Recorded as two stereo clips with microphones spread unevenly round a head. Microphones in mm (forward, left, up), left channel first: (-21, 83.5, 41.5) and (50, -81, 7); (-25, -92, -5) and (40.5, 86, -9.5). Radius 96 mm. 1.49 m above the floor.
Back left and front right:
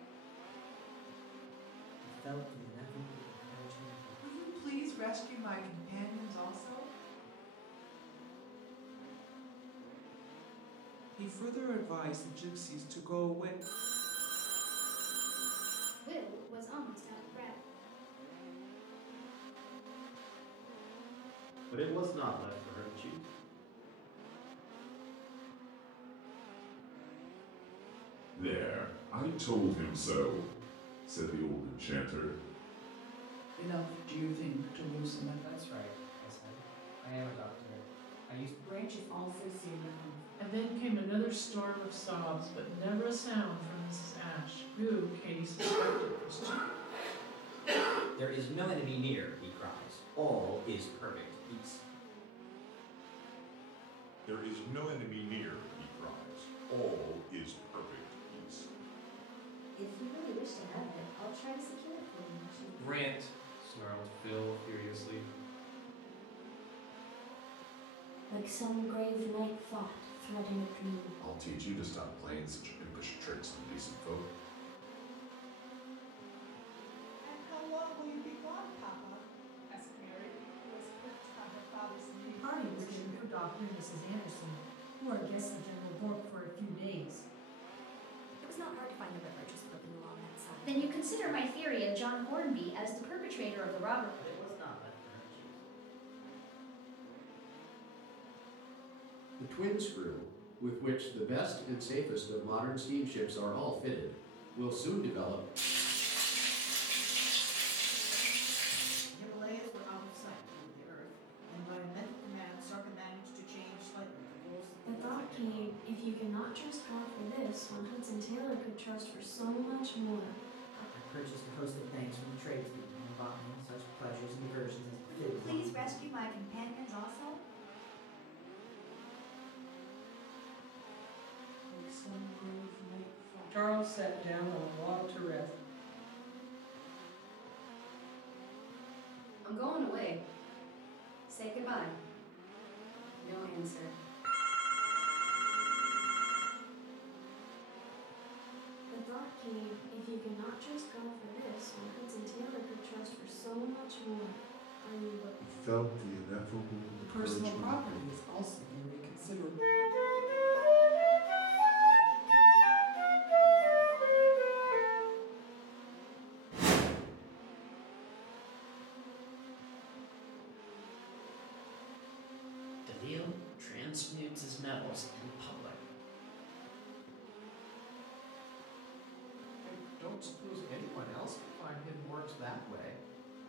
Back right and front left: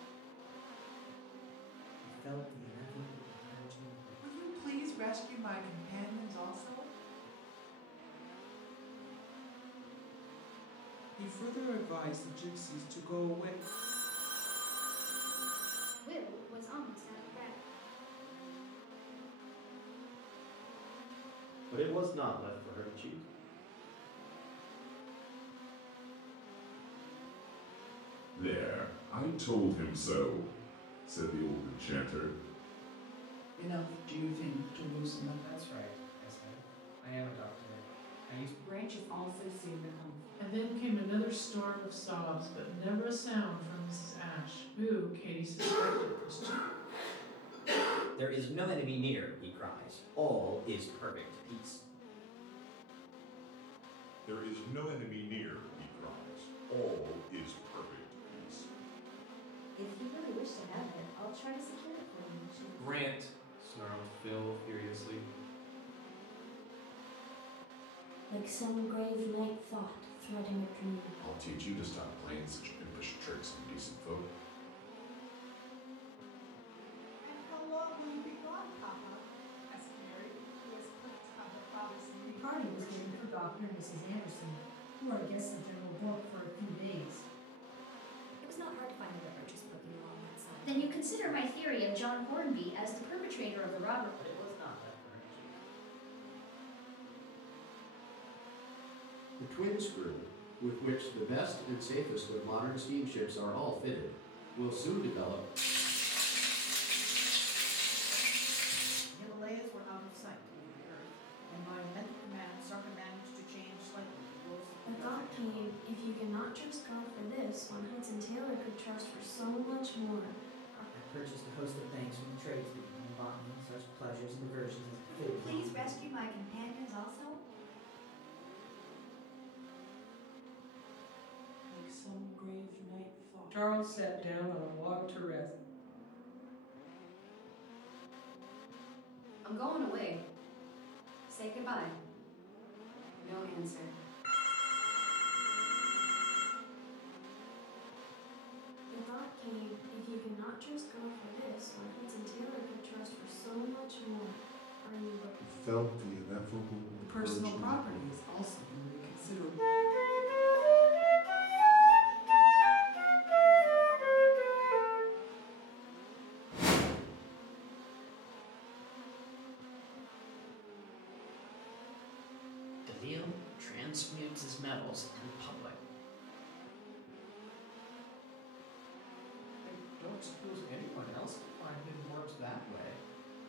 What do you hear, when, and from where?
2.0 s a man speaking: 155° right, 0.8 m
4.2 s a woman speaking: 110° left, 0.7 m
11.2 s a woman speaking: 80° right, 0.6 m
13.6 s a phone ringing: 10° right, 0.5 m
16.0 s a woman speaking: 15° right, 0.5 m
21.7 s a man speaking: 140° left, 1.7 m
28.4 s a man speaking: 140° right, 0.6 m
33.6 s a woman speaking: 175° left, 1.4 m
35.4 s a man speaking: 175° right, 2.0 m
38.6 s a woman speaking: 175° left, 0.8 m
40.4 s a woman speaking: 165° right, 1.6 m
45.6 s a cough: 150° right, 0.7 m
48.2 s a man speaking: 175° left, 1.7 m
54.3 s a man speaking: 75° right, 0.7 m
59.8 s a woman speaking: 170° right, 1.3 m
62.8 s a man speaking: 150° left, 0.8 m
68.3 s a woman speaking: 165° right, 1.7 m
71.2 s a man speaking: 170° right, 0.8 m
77.2 s a woman speaking: 170° right, 1.9 m
82.3 s a woman speaking: 80° right, 1.2 m
88.4 s a woman speaking: 10° left, 0.6 m
90.6 s a woman speaking: 150° right, 0.9 m
94.2 s a man speaking: 165° left, 1.7 m
99.4 s a man speaking: 70° right, 1.0 m
105.6 s frying: 155° right, 1.3 m
109.1 s a man speaking: 145° left, 1.4 m
114.8 s a woman speaking: 165° left, 1.9 m
120.9 s a man speaking: 140° left, 0.5 m
125.1 s a woman speaking: 170° right, 1.6 m
131.7 s a woman speaking: 160° left, 1.9 m
133.5 s a woman speaking: 135° right, 1.1 m
139.4 s a woman speaking: 165° left, 1.4 m
144.2 s a phone ringing: 155° right, 0.6 m
148.9 s a woman speaking: 140° right, 1.0 m
155.4 s a man speaking: 135° left, 1.2 m
157.0 s a woman speaking: 130° right, 0.7 m
159.6 s a flute: 160° left, 0.6 m
166.5 s a whoosh: 55° right, 1.0 m
172.9 s a man speaking: 140° left, 1.4 m
179.6 s a man speaking: 160° right, 1.4 m